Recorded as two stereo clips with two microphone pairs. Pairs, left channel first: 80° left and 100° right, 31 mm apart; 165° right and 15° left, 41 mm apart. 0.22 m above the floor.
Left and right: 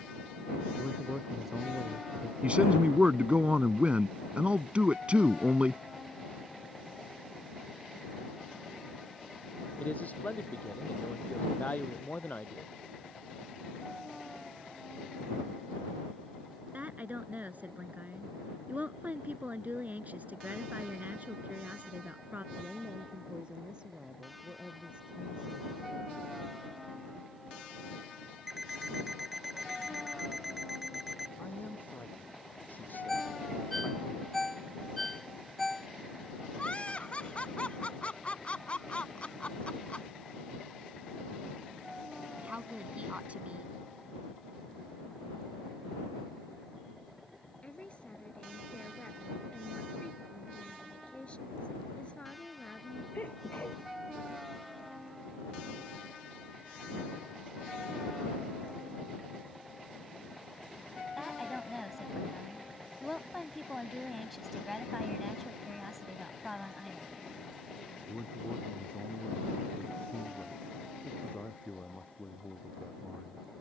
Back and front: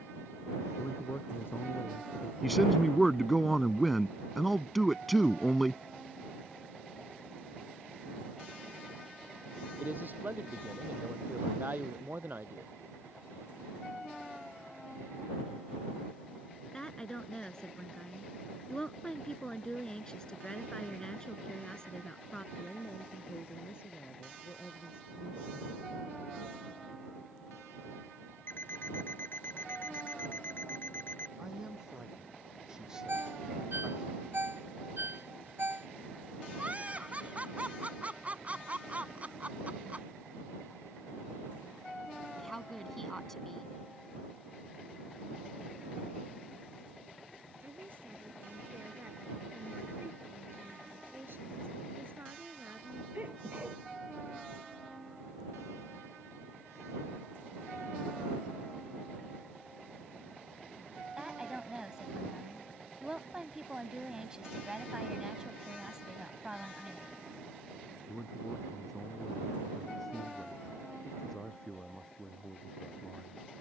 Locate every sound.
0.8 s a man speaking: 175° left; by 2.3 s straight behind
2.4 s a man speaking: 75° right
9.8 s a man speaking: 50° left
16.7 s a woman speaking: 95° right
22.6 s a woman speaking: 155° right
28.5 s an alarm clock: straight behind
31.4 s a man speaking: 90° left
33.1 s a ringtone: 5° right
36.6 s laughter: 55° left
42.4 s a woman speaking: 85° right
47.6 s a woman speaking: 35° left
53.1 s a sneeze: 60° left
61.2 s a woman speaking: 10° right
68.1 s a man speaking: 115° left